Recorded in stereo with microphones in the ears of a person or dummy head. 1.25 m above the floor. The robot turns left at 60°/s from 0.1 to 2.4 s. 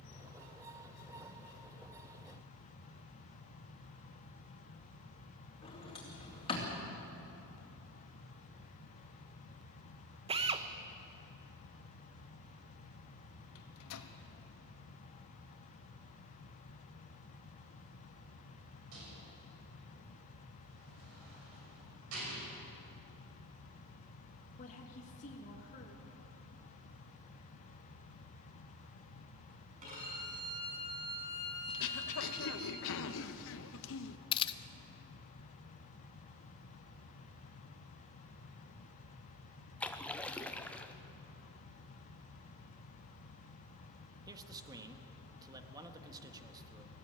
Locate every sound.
5.6 s a sliding door: 25° left (ahead or behind), 3 m
10.3 s a drill: 25° right (ahead or behind), 0.8 m
13.6 s a microwave: 75° left (ahead or behind), 1.2 m
18.9 s a rattle: 70° right (ahead or behind), 6.5 m
24.6 s a woman speaking: 40° left (ahead or behind), 2.0 m
29.8 s a violin: 40° right (ahead or behind), 6 m
31.7 s throat clearing: 70° left (ahead or behind), 1.0 m
34.3 s a camera shutter: 30° left (ahead or behind), 0.7 m
39.8 s a splash: 10° left (ahead or behind), 0.7 m
44.3 s a man speaking: 15° right (ahead or behind), 1.5 m